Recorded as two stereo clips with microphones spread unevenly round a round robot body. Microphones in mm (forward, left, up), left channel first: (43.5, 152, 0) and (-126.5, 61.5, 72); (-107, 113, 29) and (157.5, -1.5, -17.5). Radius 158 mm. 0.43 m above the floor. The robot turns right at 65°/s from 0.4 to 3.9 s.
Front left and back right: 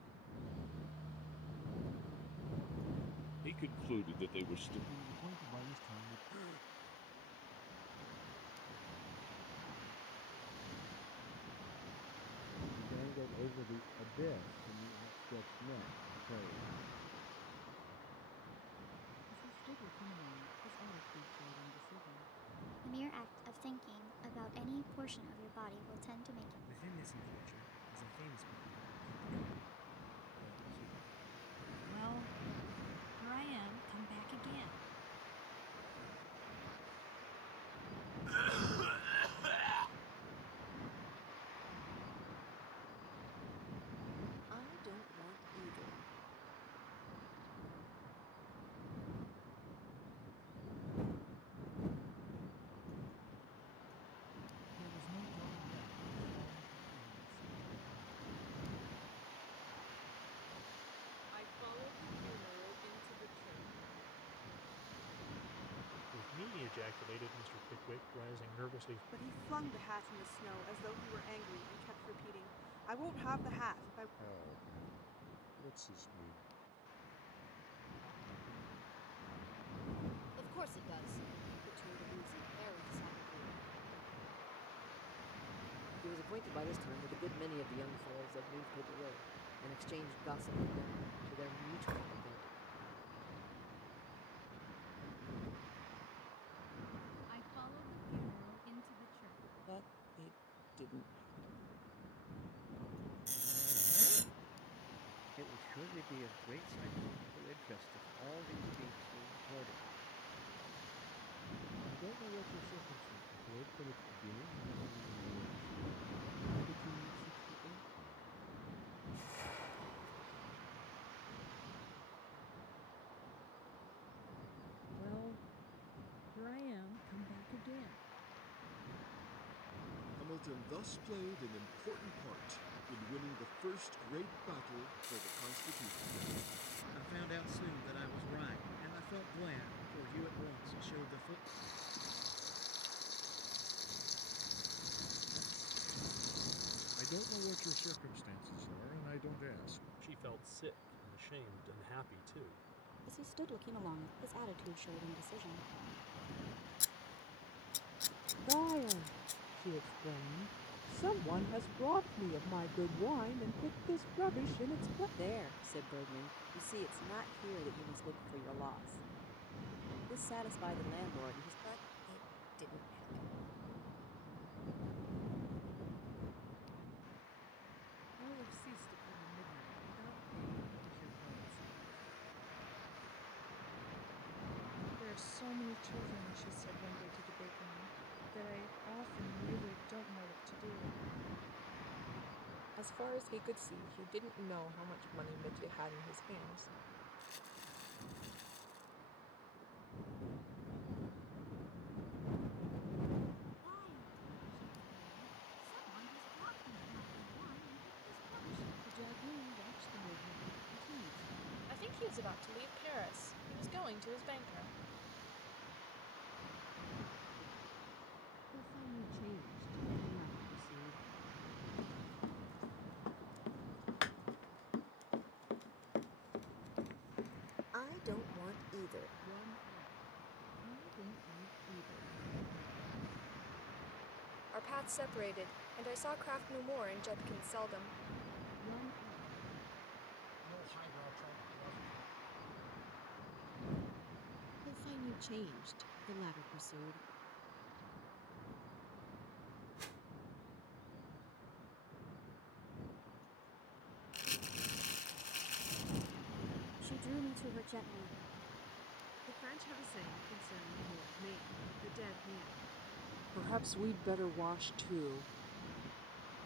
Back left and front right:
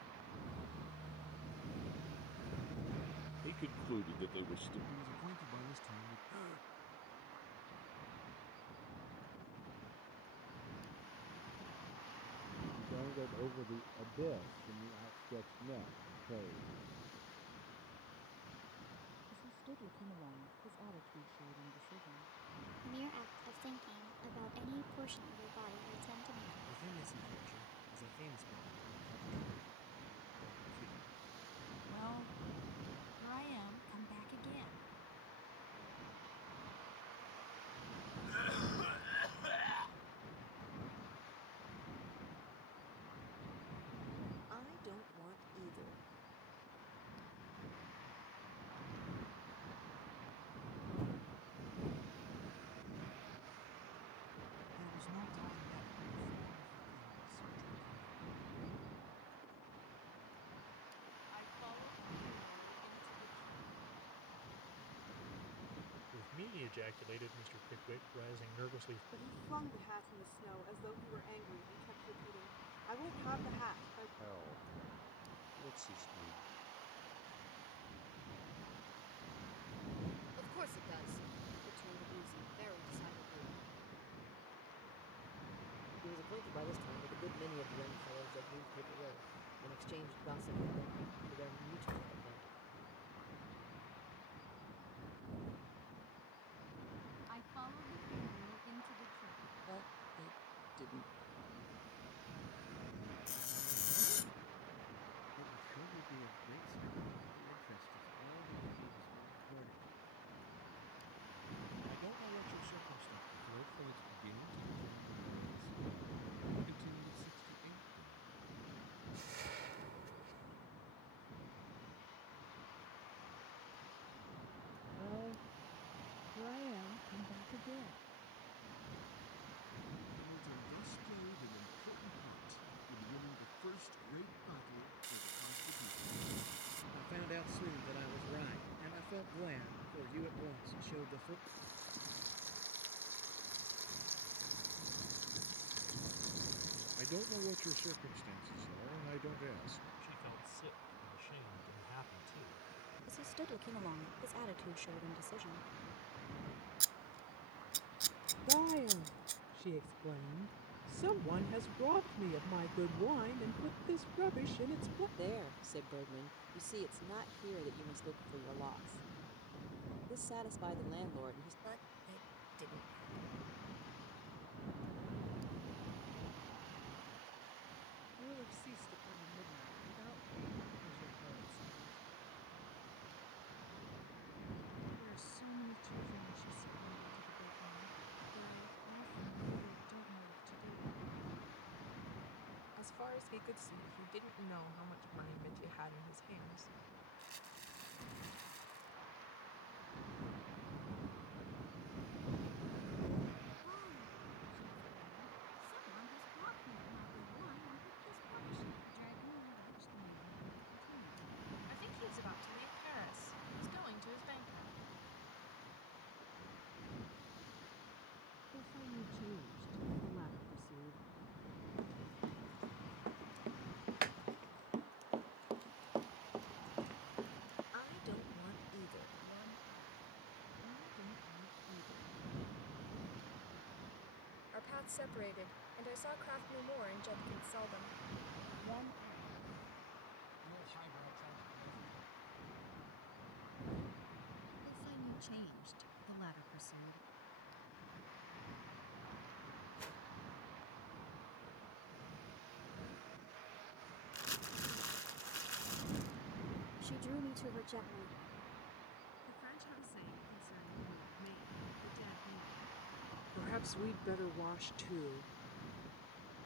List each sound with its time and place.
3.4 s a man speaking: 55° left; by 4.8 s 85° left
4.9 s a man speaking: 80° right
6.3 s a gasp: 5° left
12.8 s a man speaking: 45° left
19.3 s a woman speaking: 50° left
22.8 s a woman speaking: 10° right
26.7 s a man speaking: 40° left
31.9 s a woman speaking: straight behind
38.3 s a cough: 145° right
44.5 s a woman speaking: 60° right
54.7 s a man speaking: 45° right
61.3 s a woman speaking: 170° left
66.1 s a man speaking: 30° right
69.1 s a woman speaking: 80° left
74.2 s a man speaking: 65° left
80.4 s a woman speaking: 15° left
86.0 s a man speaking: 90° left
91.9 s a door slam: 175° left
97.3 s a woman speaking: 105° right
99.7 s a woman speaking: 80° left
103.3 s a zipper: 145° left
105.4 s a man speaking: 115° left
111.9 s a man speaking: 45° right
113.3 s a man speaking: 50° right
119.1 s a whoosh: 15° right
125.0 s a woman speaking: 55° left
130.2 s a man speaking: 130° left
135.0 s frying: 20° left
136.9 s a man speaking: 35° left
141.5 s frying: 60° left
147.0 s a man speaking: 30° left
150.0 s a man speaking: straight behind
153.1 s a woman speaking: 75° right
156.8 s scissors: 5° left
158.5 s a woman speaking: 10° right
165.2 s a woman speaking: 15° left
171.6 s a woman speaking: 25° left
178.2 s a woman speaking: 65° left
185.0 s a woman speaking: 120° left
192.8 s a woman speaking: 135° left
197.2 s crumpling: 30° left
203.6 s a woman speaking: 25° left
208.8 s a woman speaking: 140° left
211.7 s a woman speaking: 140° left
218.5 s a woman speaking: 75° left
221.8 s running footsteps: 25° left; by 227.6 s 65° left
227.7 s a woman speaking: 125° left
229.2 s a woman speaking: 175° left
230.6 s a woman speaking: 70° right
234.5 s a woman speaking: 105° left
238.6 s a woman speaking: 30° right
240.4 s a man speaking: 165° right
244.7 s a woman speaking: 160° left
249.8 s a whoosh: 110° right
254.1 s crumpling: 75° left
256.8 s a woman speaking: 35° right
259.3 s a woman speaking: 120° left
263.4 s a woman speaking: 125° left